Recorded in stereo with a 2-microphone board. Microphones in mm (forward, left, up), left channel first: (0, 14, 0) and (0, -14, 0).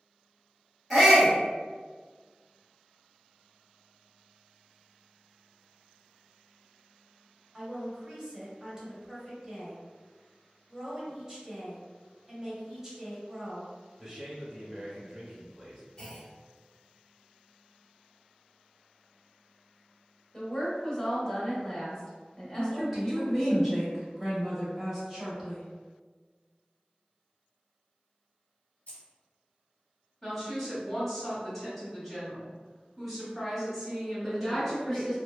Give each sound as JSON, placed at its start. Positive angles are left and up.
{"t": 0.9, "sound": "a shout", "side_deg": -5, "distance_m": 1.5}
{"t": 7.5, "sound": "a woman speaking", "side_deg": -20, "distance_m": 1.0}
{"t": 14.0, "sound": "a man speaking", "side_deg": -20, "distance_m": 1.3}
{"t": 16.0, "sound": "a clunk", "side_deg": 25, "distance_m": 0.5}
{"t": 20.3, "sound": "a woman speaking", "side_deg": 20, "distance_m": 0.9}
{"t": 22.5, "sound": "a woman speaking", "side_deg": -10, "distance_m": 1.0}
{"t": 28.9, "sound": "keys jangling", "side_deg": 50, "distance_m": 1.3}
{"t": 30.2, "sound": "a woman speaking", "side_deg": -5, "distance_m": 1.6}
{"t": 34.2, "sound": "a woman speaking", "side_deg": 5, "distance_m": 1.2}